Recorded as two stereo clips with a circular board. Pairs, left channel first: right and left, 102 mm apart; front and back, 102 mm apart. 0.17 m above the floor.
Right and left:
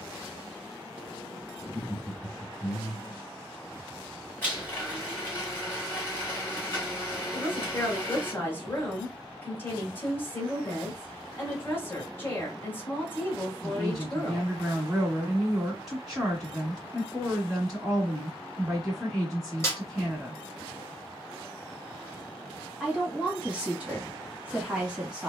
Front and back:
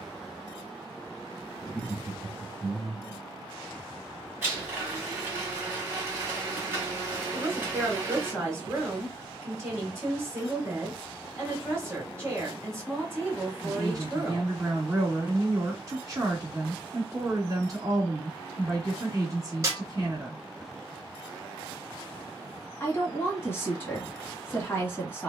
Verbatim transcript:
It was a fairly good-sized room, containing two single beds, and a dresser, chair, and small table for each girl. The Underground Railroad in New York took charge of them and forwarded them to Albany, and by different agencies to Canada. I don't want a suitor, said Hyacinth softly.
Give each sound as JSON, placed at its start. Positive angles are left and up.
{"t": 1.6, "sound": "laughter", "azimuth_deg": -30, "distance_m": 1.3}
{"t": 4.4, "sound": "a blender", "azimuth_deg": -135, "distance_m": 1.8}
{"t": 7.3, "sound": "a woman speaking", "azimuth_deg": -140, "distance_m": 1.4}
{"t": 13.6, "sound": "a woman speaking", "azimuth_deg": 175, "distance_m": 1.7}
{"t": 19.6, "sound": "a snare drum", "azimuth_deg": -135, "distance_m": 1.2}
{"t": 22.8, "sound": "a woman speaking", "azimuth_deg": 20, "distance_m": 1.2}